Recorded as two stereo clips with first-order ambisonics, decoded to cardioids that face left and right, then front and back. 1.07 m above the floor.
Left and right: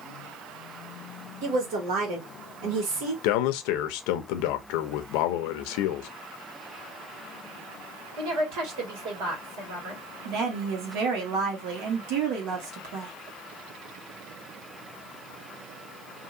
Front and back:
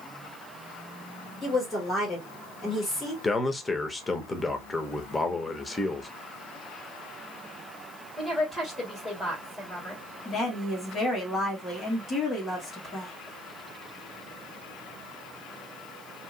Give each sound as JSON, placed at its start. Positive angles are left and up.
{"t": 1.4, "sound": "a woman speaking", "azimuth_deg": -80, "distance_m": 1.8}
{"t": 3.2, "sound": "a man speaking", "azimuth_deg": 80, "distance_m": 0.6}
{"t": 8.2, "sound": "a woman speaking", "azimuth_deg": -85, "distance_m": 1.8}
{"t": 10.2, "sound": "a woman speaking", "azimuth_deg": -75, "distance_m": 1.5}